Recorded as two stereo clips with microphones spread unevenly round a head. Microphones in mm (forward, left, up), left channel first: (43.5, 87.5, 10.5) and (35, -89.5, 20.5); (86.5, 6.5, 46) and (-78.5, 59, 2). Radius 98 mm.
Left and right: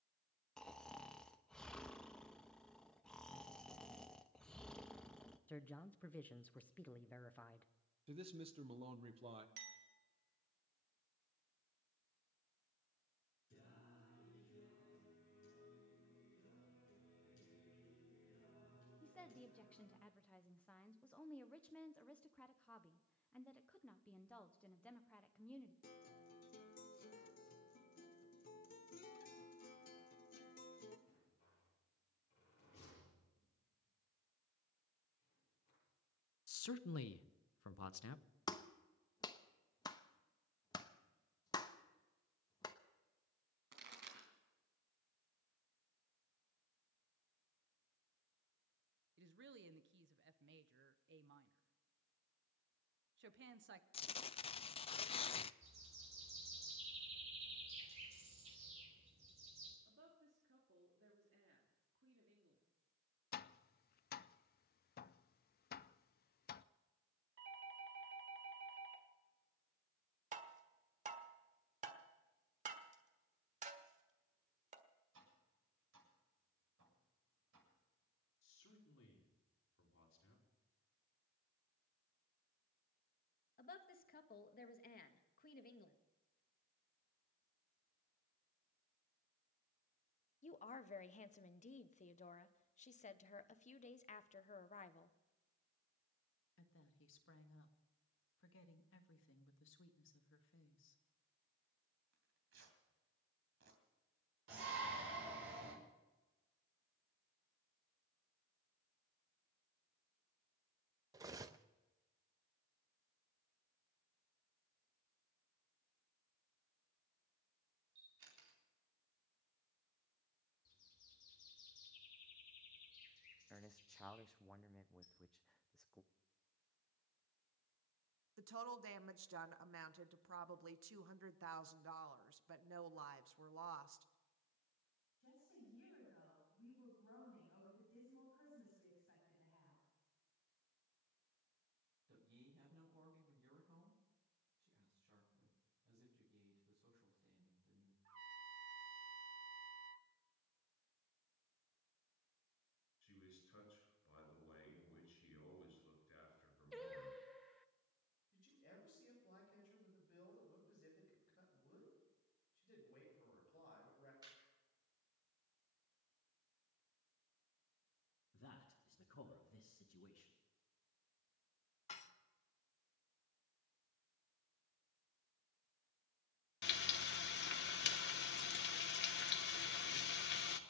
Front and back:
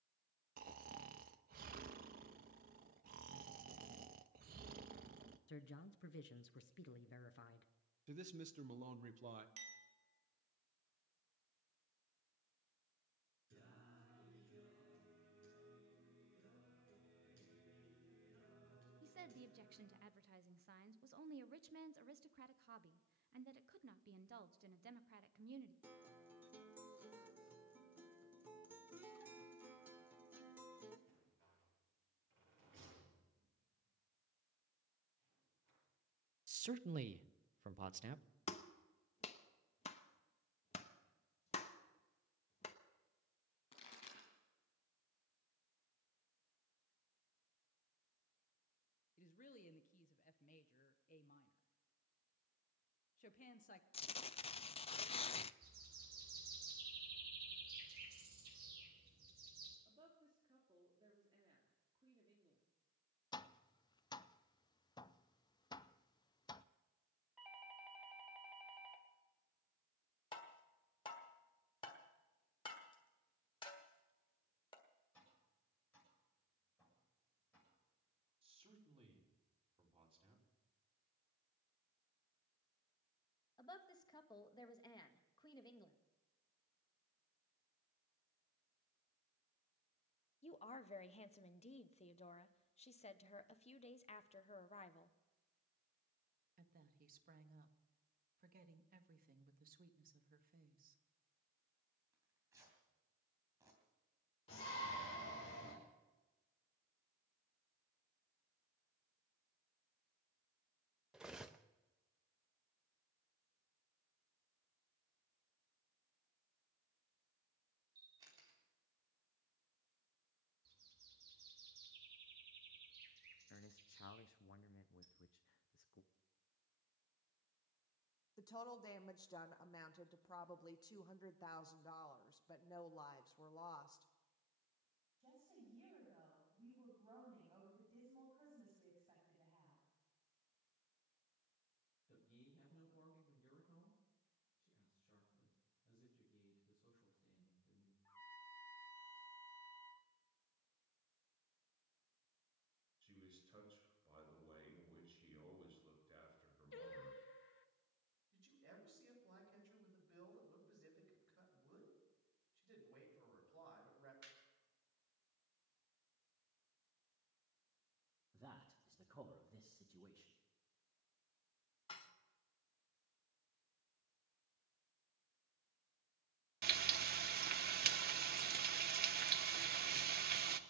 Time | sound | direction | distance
0.6 | snoring | 175° left | 0.7 m
5.5 | a man speaking | 5° left | 0.7 m
8.1 | a man speaking | 155° right | 1.1 m
9.6 | a clink | 135° right | 2.0 m
13.5 | singing | 145° left | 8.5 m
19.0 | a woman speaking | 170° left | 0.9 m
25.8 | a guitar | 70° left | 1.4 m
31.1 | a rattle | 150° left | 9.5 m
36.5 | a man speaking | 110° left | 0.6 m
38.5 | a clap | 20° left | 1.0 m
43.7 | a pop | 70° right | 3.5 m
49.2 | a woman speaking | 75° right | 1.0 m
53.9 | tearing paper | 45° left | 0.5 m
55.6 | a bird | 150° right | 5 m
59.9 | a woman speaking | 125° right | 2.5 m
63.3 | tapping | 50° left | 0.5 m
67.4 | a doorbell | 115° right | 2 m
70.3 | tapping | 60° right | 1.5 m
75.1 | tapping | 100° right | 8 m
78.4 | a man speaking | 105° left | 5 m
83.6 | a woman speaking | 50° left | 1.8 m
90.4 | a woman speaking | 40° left | 1.1 m
96.6 | a woman speaking | 120° left | 1.6 m
102.1 | tearing paper | 115° right | 3 m
104.5 | a shout | 80° right | 5.5 m
111.1 | cutlery clinking | 75° right | 0.6 m
118.0 | a camera shutter | 125° right | 3.5 m
120.7 | a bird | 140° left | 3 m
123.5 | a man speaking | straight ahead | 0.6 m
125.0 | a squeak | 90° left | 4 m
128.4 | a woman speaking | 90° right | 1.0 m
135.2 | a woman speaking | 105° left | 8.5 m
142.1 | a man speaking | 70° right | 5.5 m
148.1 | a trumpet | 95° right | 0.7 m
153.0 | a man speaking | 100° left | 7.5 m
156.7 | singing | straight ahead | 0.9 m
158.3 | a man speaking | 140° left | 9.5 m
164.2 | laughter | 165° right | 5 m
168.3 | a man speaking | 90° left | 1.8 m
171.9 | dishes clattering | 35° left | 1.3 m
176.6 | frying | 130° left | 1.1 m